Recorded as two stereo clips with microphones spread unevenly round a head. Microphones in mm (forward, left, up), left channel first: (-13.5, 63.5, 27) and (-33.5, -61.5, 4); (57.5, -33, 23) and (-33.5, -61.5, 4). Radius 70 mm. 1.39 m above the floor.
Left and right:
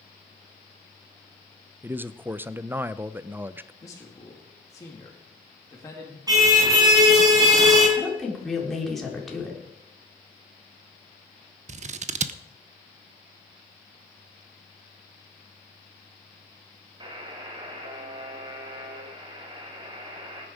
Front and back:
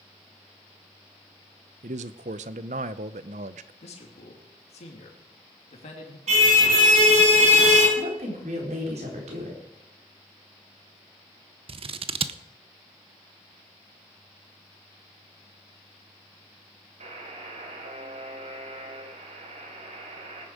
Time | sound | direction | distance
1.8 | a man speaking | 175° right | 0.6 m
3.8 | a man speaking | 10° left | 3 m
6.3 | a car horn | 165° right | 5 m
8.0 | a woman speaking | 170° left | 4.5 m
11.7 | scissors | 135° right | 0.7 m
17.0 | a buzzer | 155° right | 3 m